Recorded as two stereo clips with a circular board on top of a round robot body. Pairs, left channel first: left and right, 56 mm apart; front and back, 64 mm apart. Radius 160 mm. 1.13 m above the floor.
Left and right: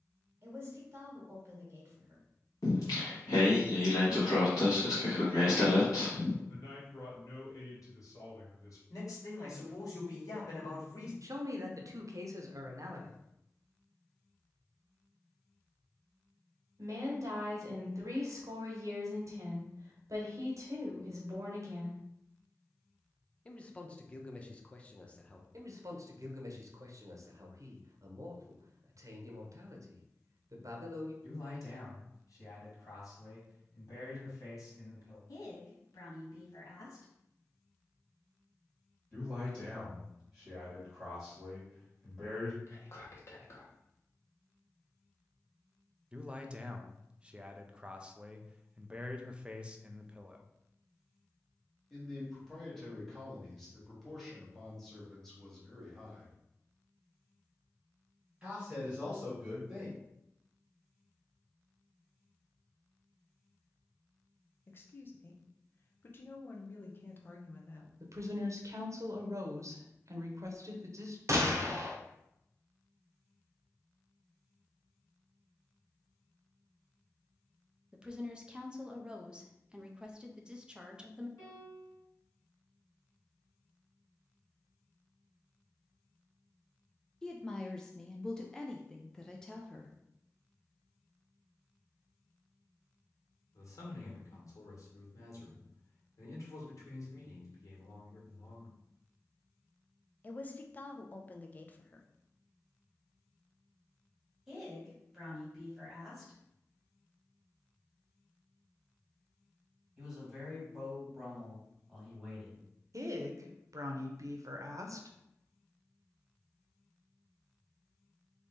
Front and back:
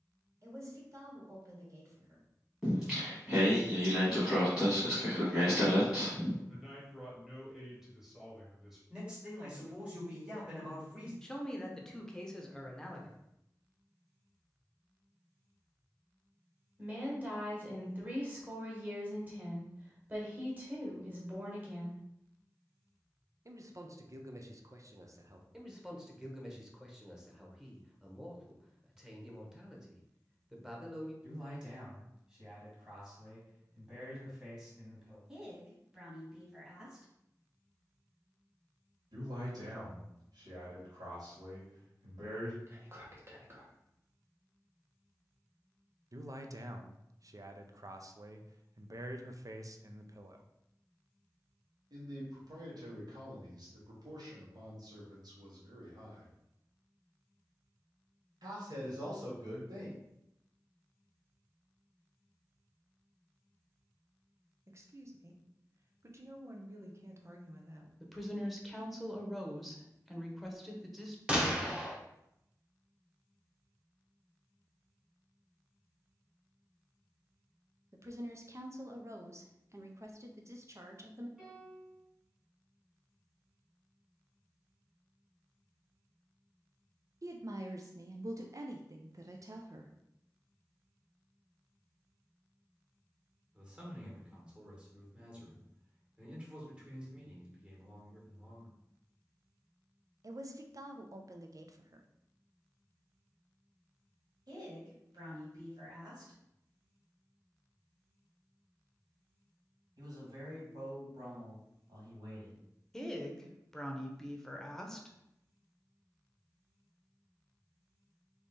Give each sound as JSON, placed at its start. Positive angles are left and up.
{"t": 0.4, "sound": "a woman speaking", "azimuth_deg": -140, "distance_m": 1.6}
{"t": 2.6, "sound": "singing", "azimuth_deg": 100, "distance_m": 1.4}
{"t": 6.5, "sound": "a man speaking", "azimuth_deg": 95, "distance_m": 1.8}
{"t": 8.9, "sound": "a man speaking", "azimuth_deg": 105, "distance_m": 2.0}
{"t": 11.2, "sound": "a man speaking", "azimuth_deg": -80, "distance_m": 0.8}
{"t": 16.8, "sound": "a woman speaking", "azimuth_deg": -115, "distance_m": 1.7}
{"t": 23.4, "sound": "a man speaking", "azimuth_deg": 155, "distance_m": 0.8}
{"t": 25.5, "sound": "a man speaking", "azimuth_deg": -95, "distance_m": 1.1}
{"t": 31.2, "sound": "a man speaking", "azimuth_deg": 105, "distance_m": 2.5}
{"t": 35.3, "sound": "a woman speaking", "azimuth_deg": 105, "distance_m": 2.5}
{"t": 39.1, "sound": "a man speaking", "azimuth_deg": 175, "distance_m": 2.0}
{"t": 42.7, "sound": "whispering", "azimuth_deg": 130, "distance_m": 1.5}
{"t": 46.1, "sound": "a man speaking", "azimuth_deg": -160, "distance_m": 0.6}
{"t": 51.9, "sound": "a man speaking", "azimuth_deg": 180, "distance_m": 1.7}
{"t": 58.4, "sound": "a man speaking", "azimuth_deg": -160, "distance_m": 1.7}
{"t": 64.7, "sound": "a woman speaking", "azimuth_deg": 140, "distance_m": 0.9}
{"t": 68.0, "sound": "a woman speaking", "azimuth_deg": -90, "distance_m": 1.1}
{"t": 71.3, "sound": "a gunshot", "azimuth_deg": -105, "distance_m": 1.1}
{"t": 77.9, "sound": "a woman speaking", "azimuth_deg": -160, "distance_m": 0.9}
{"t": 81.4, "sound": "a piano", "azimuth_deg": 100, "distance_m": 1.9}
{"t": 87.2, "sound": "a woman speaking", "azimuth_deg": 170, "distance_m": 0.5}
{"t": 93.5, "sound": "a man speaking", "azimuth_deg": 110, "distance_m": 2.0}
{"t": 100.2, "sound": "a woman speaking", "azimuth_deg": 150, "distance_m": 0.6}
{"t": 104.5, "sound": "a woman speaking", "azimuth_deg": -175, "distance_m": 2.5}
{"t": 110.0, "sound": "a man speaking", "azimuth_deg": -175, "distance_m": 2.5}
{"t": 112.9, "sound": "a woman speaking", "azimuth_deg": -80, "distance_m": 0.9}